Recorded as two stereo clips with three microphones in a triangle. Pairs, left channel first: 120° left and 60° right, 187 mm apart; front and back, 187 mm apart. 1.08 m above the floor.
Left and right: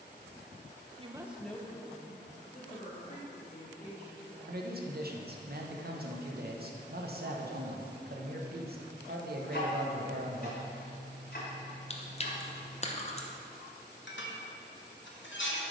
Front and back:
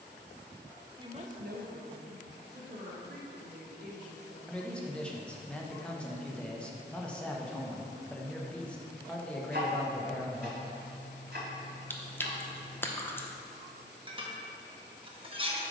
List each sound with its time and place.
1.0 s a woman speaking: 115° right, 0.6 m; by 4.4 s 165° left, 3 m
4.5 s a man speaking: 85° right, 0.8 m
9.5 s ticking: 155° left, 2 m
11.9 s chewing: 75° left, 0.6 m
14.1 s dishes clattering: 115° left, 0.9 m